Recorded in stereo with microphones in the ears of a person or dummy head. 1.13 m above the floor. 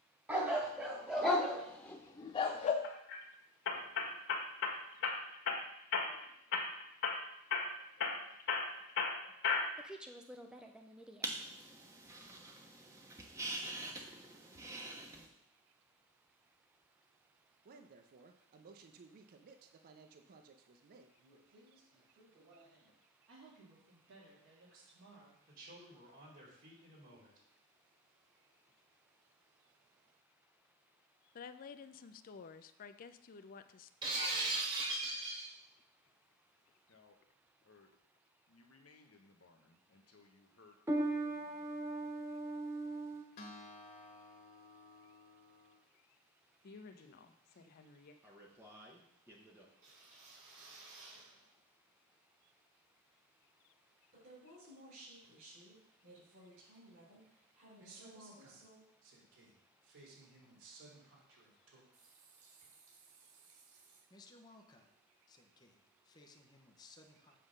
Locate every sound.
0.3 s a dog barking: 10° right (ahead or behind), 2.5 m; by 2.7 s 45° left (ahead or behind), 0.9 m
2.8 s hammering: 75° left (ahead or behind), 1.7 m
9.8 s a woman speaking: centre (ahead or behind), 0.6 m
11.2 s writing: 15° right (ahead or behind), 1.2 m
17.6 s a man speaking: 50° right (ahead or behind), 0.6 m
21.2 s a man speaking: 40° right (ahead or behind), 4.5 m
23.3 s a woman speaking: 70° right (ahead or behind), 2 m
25.5 s a man speaking: 45° right (ahead or behind), 4 m
31.4 s a woman speaking: 50° left (ahead or behind), 0.5 m
34.0 s breaking glass: 25° right (ahead or behind), 2.5 m
36.9 s a man speaking: 70° left (ahead or behind), 1.1 m
40.9 s a piano: 10° right (ahead or behind), 0.7 m
43.4 s a guitar: 50° left (ahead or behind), 1.3 m
46.6 s a woman speaking: 50° left (ahead or behind), 0.7 m
48.2 s a man speaking: 5° right (ahead or behind), 1.2 m
49.8 s a whoosh: 75° right (ahead or behind), 3.5 m
54.1 s a woman speaking: 35° right (ahead or behind), 4.5 m
57.8 s a man speaking: 70° right (ahead or behind), 3.5 m
61.9 s a running tap: 40° right (ahead or behind), 4 m
64.1 s a man speaking: 25° left (ahead or behind), 1.1 m